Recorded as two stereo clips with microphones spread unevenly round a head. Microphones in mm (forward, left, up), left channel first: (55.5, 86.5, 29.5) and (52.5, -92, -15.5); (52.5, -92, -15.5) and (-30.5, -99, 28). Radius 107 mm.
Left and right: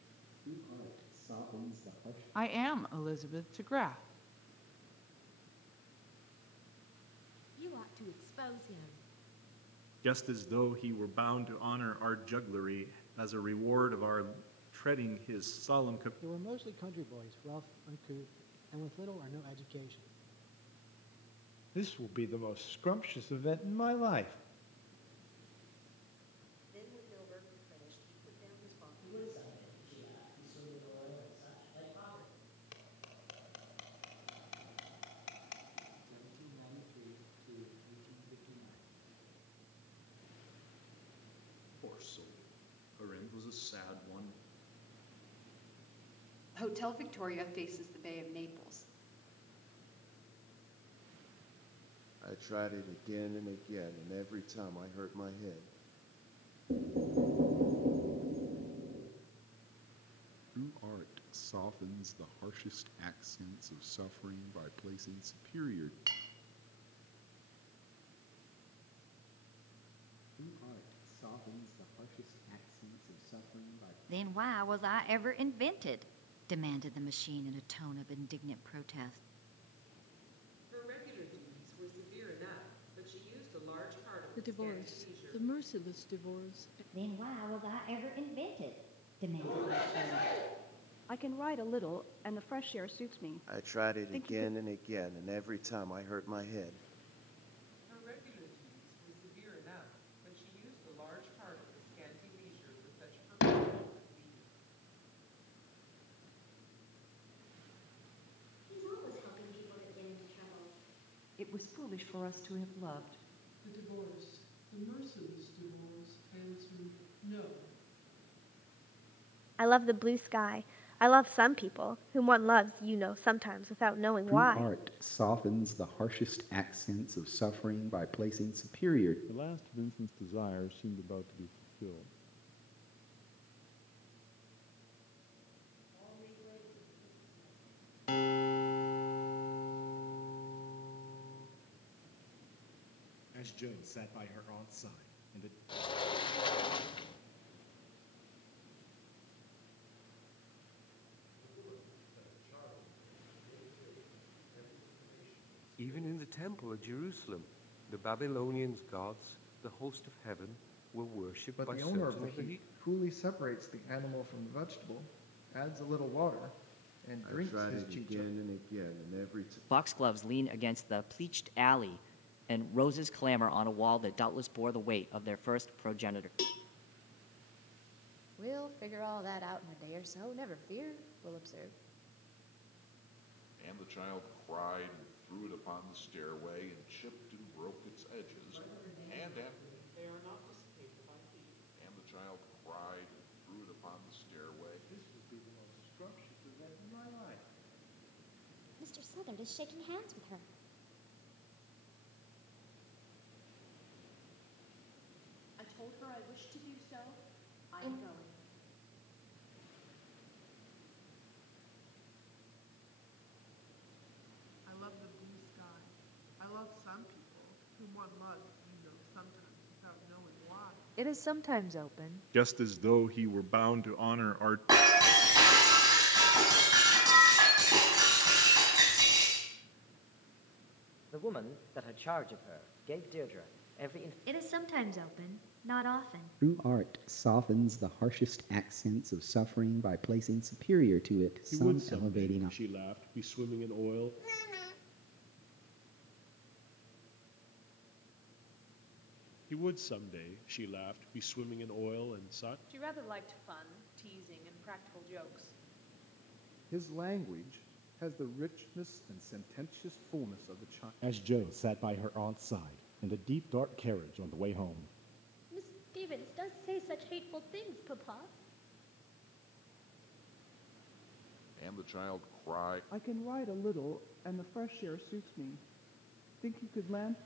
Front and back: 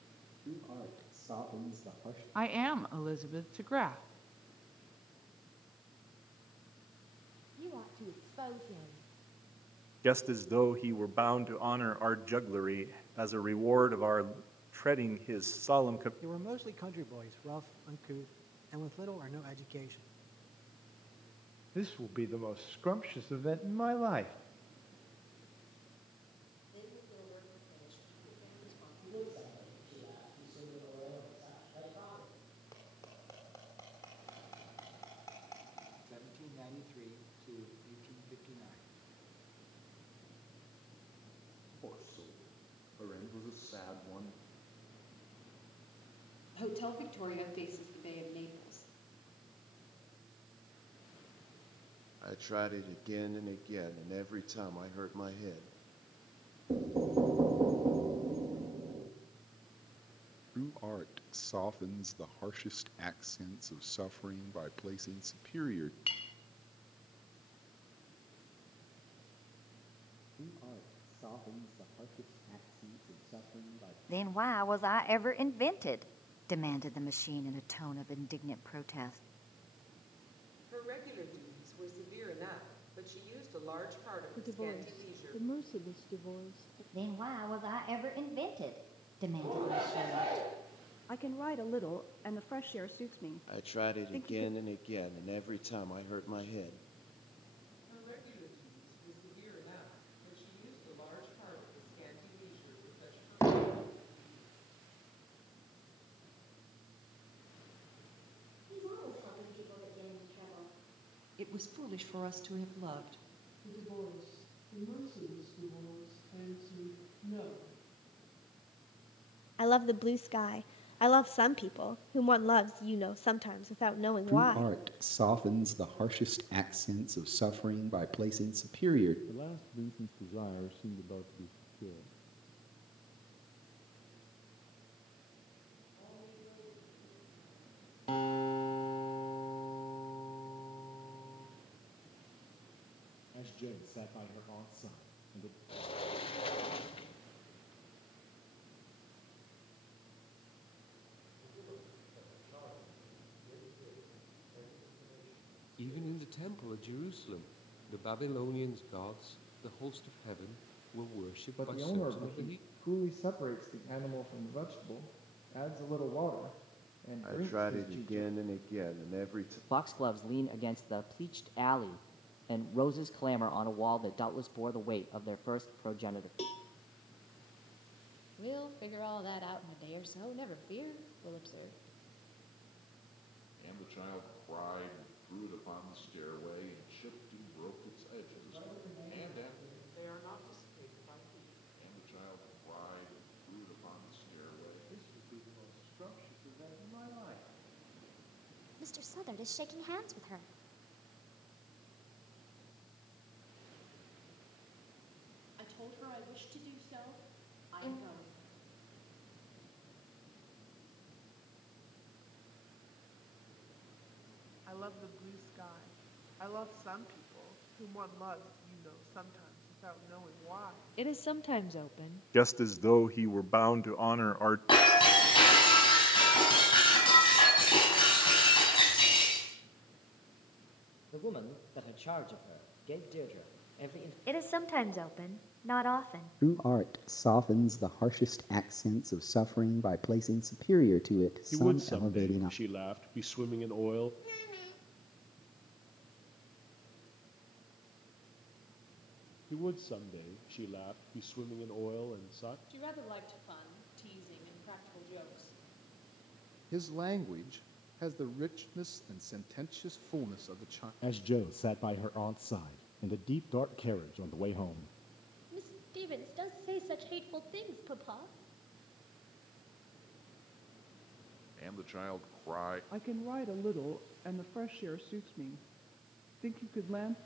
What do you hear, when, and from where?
0.5 s a man speaking: 130° right, 4.5 m; by 2.2 s 160° right, 2.5 m
2.4 s a woman speaking: 165° left, 0.6 m
7.6 s a woman speaking: 125° left, 1.9 m
10.0 s a man speaking: 115° right, 1.1 m
16.2 s a man speaking: 165° right, 0.9 m
21.8 s a man speaking: 125° left, 1.0 m
26.7 s a woman speaking: 10° right, 7 m
29.0 s a man speaking: 135° left, 8 m
32.7 s cutlery clinking: 85° left, 3.5 m
36.1 s a man speaking: 100° right, 5.5 m
41.8 s a man speaking: 90° left, 2.5 m
46.5 s a woman speaking: 5° left, 4 m
52.2 s a man speaking: 170° right, 1.1 m
56.7 s knocking: 145° right, 2.5 m
60.5 s a man speaking: 90° right, 0.9 m
66.1 s a clink: 15° right, 1.2 m
70.4 s a man speaking: 95° left, 2.0 m
74.1 s a woman speaking: 70° right, 0.7 m
80.7 s a woman speaking: 130° right, 7 m
84.4 s a woman speaking: 80° left, 0.7 m
86.9 s a woman speaking: 155° right, 2 m
89.4 s a shout: 135° left, 6 m
91.1 s a woman speaking: 110° left, 0.7 m
93.5 s a man speaking: 10° right, 0.9 m
97.9 s a woman speaking: 5° right, 10 m
103.4 s hammering: 90° left, 5.5 m
108.7 s a woman speaking: 130° left, 9.5 m
111.4 s a woman speaking: 170° left, 2 m
113.6 s a woman speaking: 75° left, 8.5 m
119.6 s a woman speaking: 5° right, 0.6 m
124.3 s a man speaking: 175° left, 1.1 m
129.3 s a man speaking: 40° left, 0.6 m
135.9 s a woman speaking: 45° left, 7 m
138.1 s a guitar: 70° left, 2.5 m
143.3 s a man speaking: 65° left, 2 m
145.7 s a sliding door: 55° left, 0.6 m
151.4 s a man speaking: 130° left, 8.5 m
155.8 s a man speaking: 10° left, 1.1 m
161.6 s a man speaking: 70° left, 1.5 m
167.2 s a man speaking: 130° right, 1.1 m
169.7 s a man speaking: 75° left, 0.5 m
176.4 s a cowbell: 65° left, 0.7 m
178.4 s a woman speaking: 15° right, 1.9 m
183.6 s a man speaking: 35° left, 3 m
188.5 s a woman speaking: 120° left, 8 m
189.9 s a woman speaking: 35° right, 6.5 m
191.8 s a man speaking: 30° left, 3 m
194.9 s a man speaking: 140° left, 3 m
198.8 s a woman speaking: 165° right, 1.3 m
205.6 s a woman speaking: 165° left, 4.5 m
207.8 s a violin: 20° right, 1.4 m
214.7 s a woman speaking: 120° right, 2.5 m
221.0 s a woman speaking: 10° right, 0.7 m
222.3 s a man speaking: 60° right, 0.7 m
224.7 s breaking glass: 20° right, 8 m
231.1 s a man speaking: 15° left, 1.7 m
234.3 s a woman speaking: 70° right, 1.8 m
236.4 s a man speaking: 60° right, 0.6 m
241.5 s a man speaking: 130° right, 0.8 m
244.2 s a child speaking: 60° left, 1.0 m
249.5 s a man speaking: 75° left, 0.7 m
252.7 s a woman speaking: 5° right, 3 m
256.7 s a man speaking: 175° right, 0.5 m
261.0 s a man speaking: 30° right, 0.5 m
265.5 s a woman speaking: 175° left, 1.7 m
271.6 s a man speaking: 130° left, 0.6 m
272.9 s a woman speaking: 145° left, 0.6 m